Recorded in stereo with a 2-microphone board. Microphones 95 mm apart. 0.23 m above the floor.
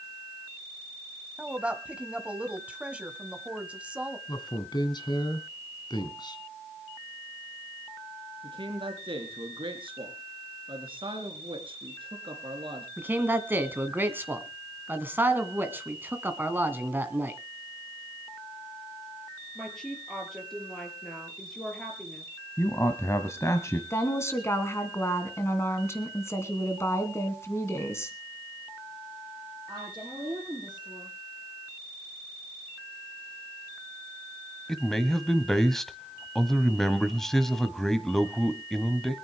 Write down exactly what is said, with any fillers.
How about picking up a little treasure from the hoards of Solomon? La Fontaine's hair thinks. We came that day to a great swamp, by the side of which we took up our lodging. We came that day to a great swamp, by the side of which we took up our lodging that night. My chief object in life now is your happiness. You ought to have a statue. Then was Sir Galahad glad, and unarmed him, and said he would abide there three days. I generally open this door. It may have been based on the remembrances of a great local inunda-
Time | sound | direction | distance
1.4 | a woman speaking | 15° right (ahead or behind) | 1.4 m
4.3 | a man speaking | 50° left (ahead or behind) | 1.8 m
8.4 | a man speaking | 65° right (ahead or behind) | 3 m
13.0 | a man speaking | 20° right (ahead or behind) | 1.6 m
19.6 | a woman speaking | 5° left (ahead or behind) | 5 m
22.6 | a man speaking | 35° left (ahead or behind) | 1.2 m
23.9 | a woman speaking | 30° left (ahead or behind) | 2.5 m
29.7 | a woman speaking | 20° right (ahead or behind) | 5.5 m
34.7 | a man speaking | 5° left (ahead or behind) | 1.3 m